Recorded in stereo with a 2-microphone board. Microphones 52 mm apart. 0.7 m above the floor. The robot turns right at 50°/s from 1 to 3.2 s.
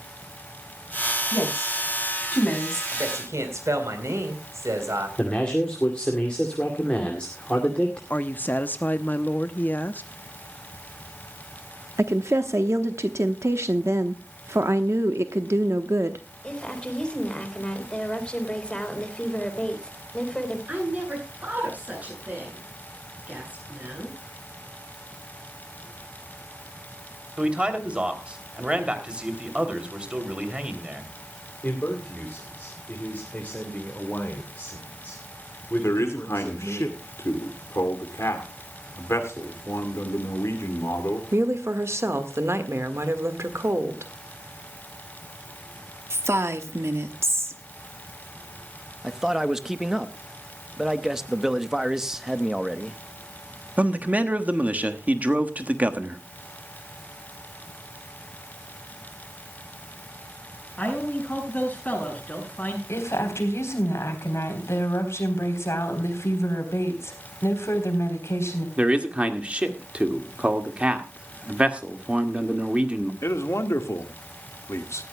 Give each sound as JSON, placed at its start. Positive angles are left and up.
{"t": 1.3, "sound": "a woman speaking", "side_deg": 80, "distance_m": 5.5}
{"t": 2.9, "sound": "a man speaking", "side_deg": -55, "distance_m": 3.5}
{"t": 5.2, "sound": "a man speaking", "side_deg": 20, "distance_m": 2.0}
{"t": 8.1, "sound": "a woman speaking", "side_deg": 35, "distance_m": 0.7}
{"t": 12.0, "sound": "a woman speaking", "side_deg": -65, "distance_m": 0.9}
{"t": 16.4, "sound": "a woman speaking", "side_deg": 20, "distance_m": 3.0}
{"t": 20.7, "sound": "a woman speaking", "side_deg": -30, "distance_m": 10.0}
{"t": 27.4, "sound": "a man speaking", "side_deg": -20, "distance_m": 3.0}
{"t": 31.6, "sound": "a man speaking", "side_deg": 30, "distance_m": 2.5}
{"t": 35.8, "sound": "a man speaking", "side_deg": 65, "distance_m": 2.0}
{"t": 41.3, "sound": "a woman speaking", "side_deg": -60, "distance_m": 1.5}
{"t": 46.1, "sound": "a woman speaking", "side_deg": -60, "distance_m": 1.2}
{"t": 49.0, "sound": "a man speaking", "side_deg": -10, "distance_m": 0.8}
{"t": 53.8, "sound": "a man speaking", "side_deg": -30, "distance_m": 1.2}
{"t": 60.8, "sound": "a man speaking", "side_deg": 30, "distance_m": 8.0}
{"t": 62.9, "sound": "a woman speaking", "side_deg": 65, "distance_m": 3.5}
{"t": 68.8, "sound": "a man speaking", "side_deg": -25, "distance_m": 1.7}
{"t": 73.2, "sound": "a man speaking", "side_deg": 65, "distance_m": 1.5}